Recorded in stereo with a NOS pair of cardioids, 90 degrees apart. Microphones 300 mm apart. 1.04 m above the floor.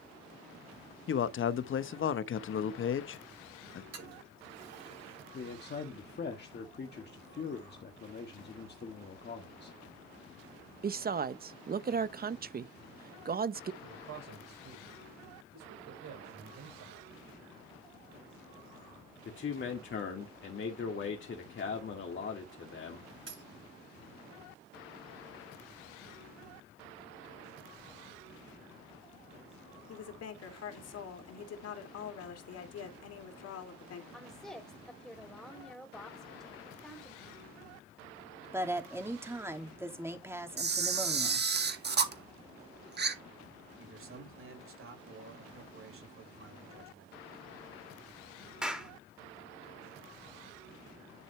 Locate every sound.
1.1 s a man speaking: 45° left, 1.0 m
3.9 s a toilet flushing: 65° right, 6 m
5.3 s a man speaking: 40° left, 1.6 m
10.8 s a woman speaking: 35° right, 0.8 m
13.8 s a man speaking: 70° right, 5.5 m
19.2 s a man speaking: 45° left, 2.5 m
23.3 s a dropped coin: 45° right, 3.5 m
29.9 s a woman speaking: 60° left, 3 m
34.1 s a woman speaking: straight ahead, 3 m
38.5 s a woman speaking: 10° right, 2.5 m
40.6 s a camera shutter: 35° right, 1.7 m
43.8 s a man speaking: 50° right, 4.5 m
48.6 s a clap: 5° right, 3 m